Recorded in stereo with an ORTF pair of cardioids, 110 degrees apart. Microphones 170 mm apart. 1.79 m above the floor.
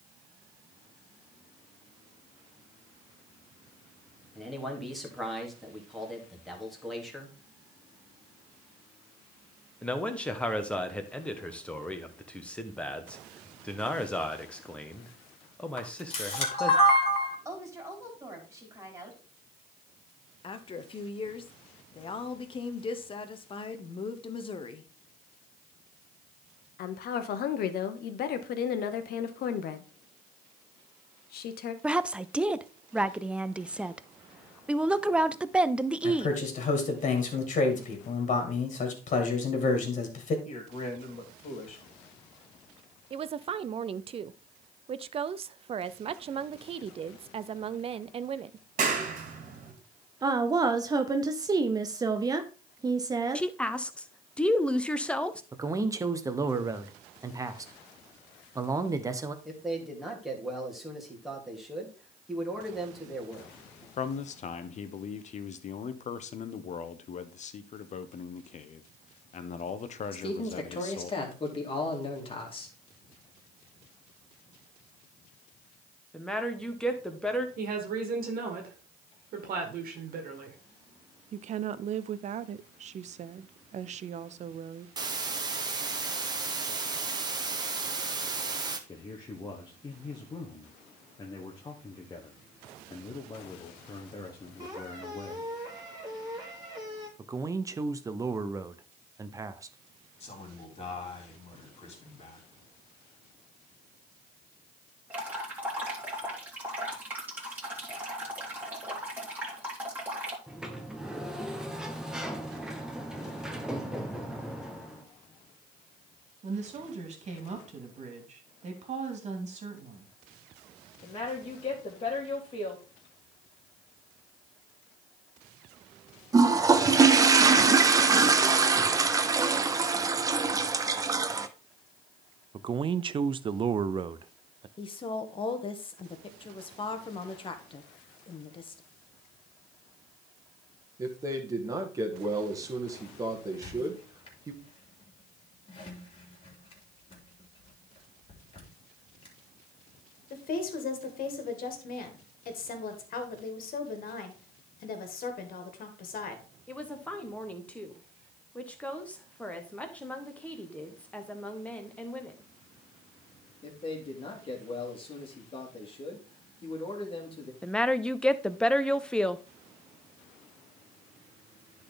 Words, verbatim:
Can anyone be surprised that we called it the Devil's Glacier? Now when Scheherazade had ended her story of the two Sinbads, Dunarazade exclaimed, "Oh, my sister, how pleasant..." "Oh, Mister Oglethorpe," she cried out. After a few years, they all became dissatisfied and moved to Missouri. "I'm powerful hungry, though. You'd better put in another pan of cornbread." She turned... "Perhaps I did," Raggedy Andy said. "We will look around at the bend and the E." I purchased a host of things from the tradespeople and bought me such pleasures and diversions as befit. Peter grinned and looked foolish. It was a fine morning, too, which goes for as much among the katydids as among men and women. "I was hoping to see Miss Sylvia," he said. She asks, "Do you lose yourselves?" But Gawain chose the lower road and passed. Along the desolate... If they did not get well as soon as he thought they should, he would order them to their work. From this time, he believed he was the only person in the world who had the secret of opening the cave, and that all the treasure Stephen's was at his soul. Stephen's victorious death would be all unknown to us. "The madder you get, the better..." "He has reason to know it," replied Lucian bitterly. "You cannot live without it," she said, as she also rose. Yet here she was, in his room, and they were talking together. And little by little, her embarrassment was wearing away. But Gawain chose the lower road and passed. "Someone will die," muttered Crispin back. When the soldiers came up to the bridge, they paused uncertainly. "The madder you get, the better you'll feel." But Gawain chose the lower road. He saw all this, and the picture was far from unattractive in the distance. If they did not get well as soon as he thought they should, he... The face was as the face of a just man. Its semblance outwardly was so benign, and of a serpent all the trunk beside. It was a fine morning, too, which goes for as much among the katydids as among men and women. If they did not get well as soon as he thought they should, he would order them to the... The madder you get, the better you'll feel.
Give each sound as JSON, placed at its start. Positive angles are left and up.
{"t": 4.3, "sound": "a man speaking", "azimuth_deg": 0, "distance_m": 2.5}
{"t": 9.8, "sound": "a man speaking", "azimuth_deg": 5, "distance_m": 1.2}
{"t": 15.8, "sound": "a camera shutter", "azimuth_deg": 40, "distance_m": 3.0}
{"t": 17.4, "sound": "a woman speaking", "azimuth_deg": -20, "distance_m": 4.0}
{"t": 20.4, "sound": "a woman speaking", "azimuth_deg": 30, "distance_m": 1.0}
{"t": 26.8, "sound": "a woman speaking", "azimuth_deg": 65, "distance_m": 1.0}
{"t": 31.8, "sound": "a woman speaking", "azimuth_deg": -5, "distance_m": 0.5}
{"t": 36.0, "sound": "a man speaking", "azimuth_deg": 45, "distance_m": 2.5}
{"t": 40.5, "sound": "a man speaking", "azimuth_deg": 40, "distance_m": 3.0}
{"t": 43.1, "sound": "a woman speaking", "azimuth_deg": -35, "distance_m": 0.5}
{"t": 48.8, "sound": "a clap", "azimuth_deg": -50, "distance_m": 2.5}
{"t": 50.2, "sound": "a woman speaking", "azimuth_deg": -20, "distance_m": 0.7}
{"t": 53.4, "sound": "a woman speaking", "azimuth_deg": 5, "distance_m": 0.8}
{"t": 55.5, "sound": "a man speaking", "azimuth_deg": -20, "distance_m": 1.1}
{"t": 59.5, "sound": "a man speaking", "azimuth_deg": 0, "distance_m": 2.5}
{"t": 64.0, "sound": "a man speaking", "azimuth_deg": 45, "distance_m": 1.0}
{"t": 70.1, "sound": "a man speaking", "azimuth_deg": 35, "distance_m": 2.5}
{"t": 76.1, "sound": "a woman speaking", "azimuth_deg": 5, "distance_m": 1.5}
{"t": 77.6, "sound": "a woman speaking", "azimuth_deg": -60, "distance_m": 2.0}
{"t": 81.3, "sound": "a woman speaking", "azimuth_deg": -45, "distance_m": 0.6}
{"t": 85.0, "sound": "a hiss", "azimuth_deg": -25, "distance_m": 1.3}
{"t": 88.9, "sound": "a man speaking", "azimuth_deg": 25, "distance_m": 1.3}
{"t": 94.6, "sound": "a squeak", "azimuth_deg": -25, "distance_m": 2.5}
{"t": 97.2, "sound": "a man speaking", "azimuth_deg": -20, "distance_m": 0.7}
{"t": 100.2, "sound": "a man speaking", "azimuth_deg": 40, "distance_m": 3.5}
{"t": 105.1, "sound": "dripping", "azimuth_deg": -10, "distance_m": 3.0}
{"t": 110.5, "sound": "a sliding door", "azimuth_deg": -5, "distance_m": 1.2}
{"t": 116.4, "sound": "a woman speaking", "azimuth_deg": -45, "distance_m": 2.5}
{"t": 121.0, "sound": "a woman speaking", "azimuth_deg": 35, "distance_m": 3.0}
{"t": 126.3, "sound": "a toilet flushing", "azimuth_deg": -20, "distance_m": 0.7}
{"t": 132.5, "sound": "a man speaking", "azimuth_deg": -30, "distance_m": 0.5}
{"t": 134.8, "sound": "a woman speaking", "azimuth_deg": 30, "distance_m": 1.4}
{"t": 141.0, "sound": "a man speaking", "azimuth_deg": -20, "distance_m": 1.9}
{"t": 143.5, "sound": "a squeak", "azimuth_deg": 35, "distance_m": 3.5}
{"t": 150.3, "sound": "a woman speaking", "azimuth_deg": 60, "distance_m": 2.0}
{"t": 156.7, "sound": "a woman speaking", "azimuth_deg": 10, "distance_m": 1.4}
{"t": 163.6, "sound": "a man speaking", "azimuth_deg": 35, "distance_m": 2.5}
{"t": 167.6, "sound": "a woman speaking", "azimuth_deg": 5, "distance_m": 0.6}